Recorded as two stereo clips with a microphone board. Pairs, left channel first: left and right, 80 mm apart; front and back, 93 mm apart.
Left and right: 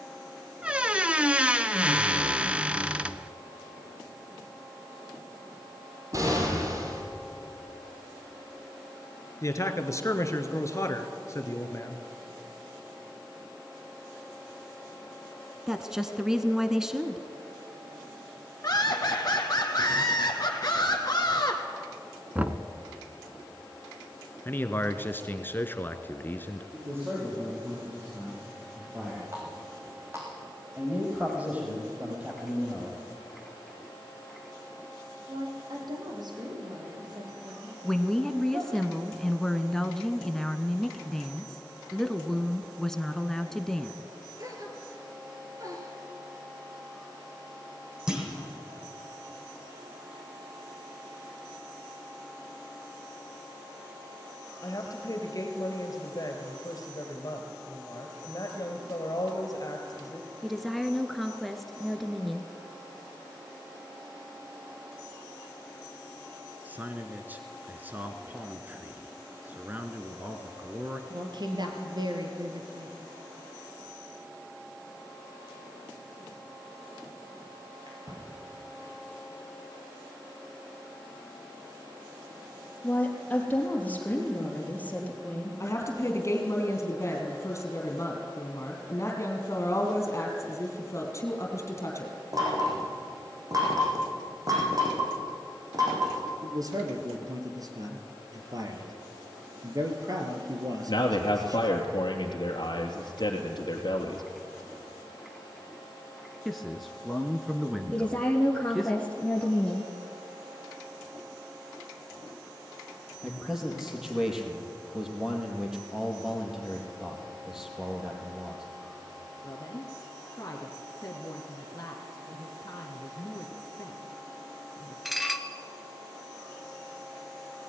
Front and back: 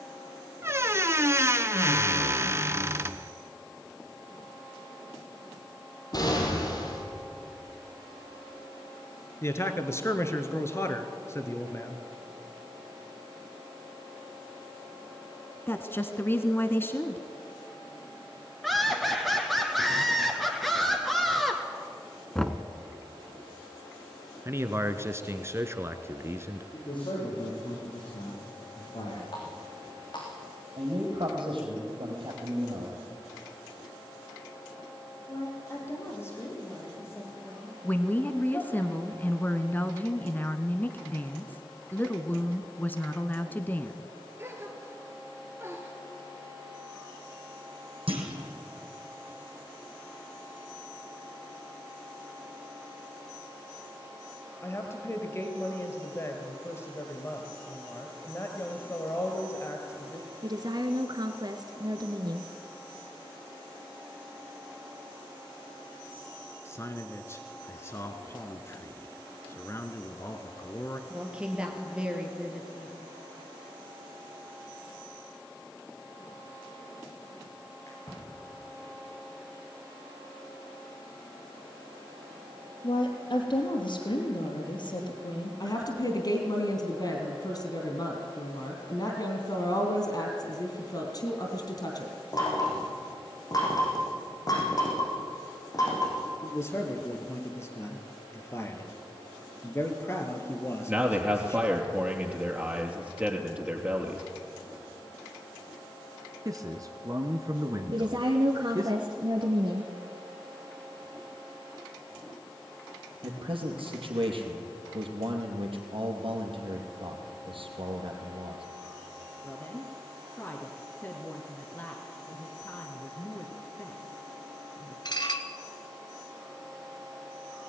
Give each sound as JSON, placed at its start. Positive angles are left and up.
{"t": 0.6, "sound": "a squeak", "azimuth_deg": -150, "distance_m": 0.7}
{"t": 6.1, "sound": "an explosion", "azimuth_deg": -45, "distance_m": 3.5}
{"t": 9.4, "sound": "a man speaking", "azimuth_deg": 50, "distance_m": 1.8}
{"t": 15.7, "sound": "a woman speaking", "azimuth_deg": -15, "distance_m": 1.1}
{"t": 18.6, "sound": "laughter", "azimuth_deg": 95, "distance_m": 1.6}
{"t": 22.4, "sound": "knocking", "azimuth_deg": -75, "distance_m": 1.1}
{"t": 24.4, "sound": "a man speaking", "azimuth_deg": 140, "distance_m": 1.4}
{"t": 26.7, "sound": "a man speaking", "azimuth_deg": -25, "distance_m": 7.0}
{"t": 29.3, "sound": "a running tap", "azimuth_deg": -35, "distance_m": 6.0}
{"t": 30.8, "sound": "a man speaking", "azimuth_deg": -160, "distance_m": 5.0}
{"t": 35.3, "sound": "a woman speaking", "azimuth_deg": -65, "distance_m": 5.5}
{"t": 37.8, "sound": "a woman speaking", "azimuth_deg": 15, "distance_m": 1.1}
{"t": 44.4, "sound": "a gasp", "azimuth_deg": -125, "distance_m": 3.0}
{"t": 48.1, "sound": "a clunk", "azimuth_deg": -170, "distance_m": 3.5}
{"t": 54.6, "sound": "a woman speaking", "azimuth_deg": 55, "distance_m": 3.0}
{"t": 60.4, "sound": "a woman speaking", "azimuth_deg": 180, "distance_m": 1.6}
{"t": 66.7, "sound": "a man speaking", "azimuth_deg": -35, "distance_m": 1.3}
{"t": 71.1, "sound": "a woman speaking", "azimuth_deg": -105, "distance_m": 3.5}
{"t": 77.9, "sound": "a splash", "azimuth_deg": -60, "distance_m": 8.0}
{"t": 82.8, "sound": "a woman speaking", "azimuth_deg": 20, "distance_m": 3.5}
{"t": 85.6, "sound": "a woman speaking", "azimuth_deg": 35, "distance_m": 4.0}
{"t": 92.3, "sound": "knocking", "azimuth_deg": -50, "distance_m": 6.0}
{"t": 96.4, "sound": "a man speaking", "azimuth_deg": -60, "distance_m": 3.0}
{"t": 100.9, "sound": "a man speaking", "azimuth_deg": 110, "distance_m": 2.5}
{"t": 106.5, "sound": "a man speaking", "azimuth_deg": 180, "distance_m": 1.4}
{"t": 107.9, "sound": "a woman speaking", "azimuth_deg": 165, "distance_m": 2.0}
{"t": 113.2, "sound": "a man speaking", "azimuth_deg": -170, "distance_m": 4.0}
{"t": 119.4, "sound": "a woman speaking", "azimuth_deg": 55, "distance_m": 1.9}
{"t": 125.0, "sound": "dishes clattering", "azimuth_deg": 0, "distance_m": 1.3}